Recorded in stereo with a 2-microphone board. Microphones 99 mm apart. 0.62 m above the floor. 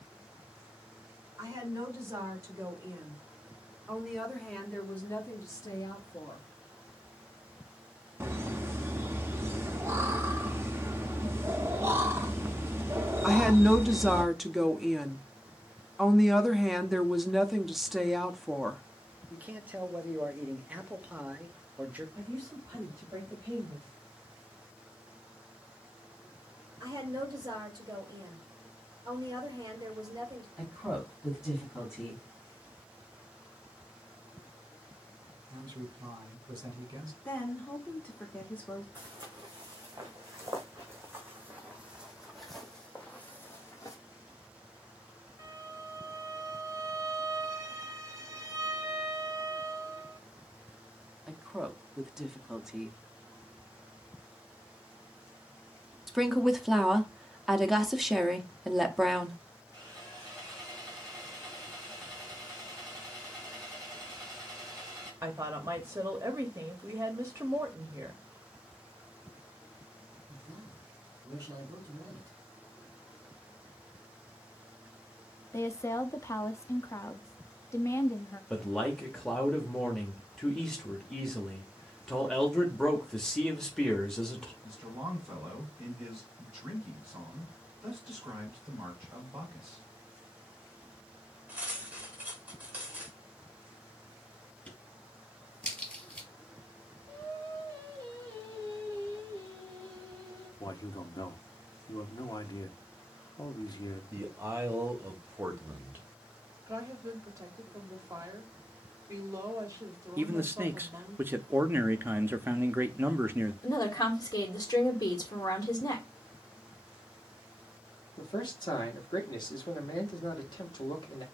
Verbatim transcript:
I had no desire to go in. On the other hand, there was nothing to stay out for. I had no desire to go in. On the other hand, there was nothing to stay out for. You can't tell whether you are eating apple pie or jerk. I've used some putty to break the pain with. I had no desire to go in. On the other hand, there was nothing to... I croak with difficulty. Anne's reply was that he guessed. Then, hoping to forget his words. I croak with difficulty. Sprinkle with flour, add a glass of sherry, and let brown. I thought it might settle everything if we had Mister Morton here. Where shall I go tonight? They assailed the palace in crowds, demanding her. But like a cloud of morning, to eastward easily, tall Eldred broke the sea of spears as a... T Mister Longfellow, in his drinking song, thus describes the march of Bacchus. Why, you don't know. You have no idea. All these years... The Isle of Portland. Could I have been protected from the fire? Below, I should have thrown Even the snakes, which at ordinary times are found in great numbers near... Another confiscated the string of beads from around his neck. The first sign of greatness is when a man does not attempt to look in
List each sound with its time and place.
1.4 s a woman speaking: 35° right (ahead or behind), 3 m; by 6.4 s 50° left (ahead or behind), 1.7 m
8.2 s laughter: 25° right (ahead or behind), 0.5 m
13.2 s a woman speaking: centre (ahead or behind), 0.5 m
19.3 s a man speaking: 15° right (ahead or behind), 0.8 m
22.1 s a woman speaking: 30° right (ahead or behind), 3 m
26.8 s a woman speaking: 45° right (ahead or behind), 2.5 m
30.6 s a woman speaking: 5° right (ahead or behind), 3 m
35.5 s a man speaking: 40° right (ahead or behind), 2 m
37.2 s a woman speaking: 15° left (ahead or behind), 1.2 m
39.0 s footsteps: 45° right (ahead or behind), 3 m; by 44.0 s 35° left (ahead or behind), 1.5 m
45.4 s a violin: 35° right (ahead or behind), 0.9 m
51.3 s a woman speaking: 5° right (ahead or behind), 0.7 m
56.1 s a woman speaking: centre (ahead or behind), 0.7 m
59.7 s sawing: 35° right (ahead or behind), 4.5 m
65.2 s a woman speaking: 25° right (ahead or behind), 0.8 m
70.3 s a man speaking: 35° right (ahead or behind), 3 m
75.5 s a woman speaking: 30° left (ahead or behind), 0.6 m
78.5 s a man speaking: 5° left (ahead or behind), 1.0 m
84.6 s a man speaking: 25° right (ahead or behind), 4 m
91.5 s cutlery clinking: 15° right (ahead or behind), 1.3 m
94.7 s a crack: 10° left (ahead or behind), 2 m
97.0 s singing: 40° right (ahead or behind), 3.5 m
100.6 s a man speaking: 45° left (ahead or behind), 0.9 m
104.1 s a man speaking: 25° right (ahead or behind), 1.0 m
106.7 s a woman speaking: 30° right (ahead or behind), 1.2 m
110.2 s a man speaking: 20° right (ahead or behind), 0.5 m
113.6 s a woman speaking: 40° left (ahead or behind), 1.5 m
118.2 s a man speaking: 50° left (ahead or behind), 1.3 m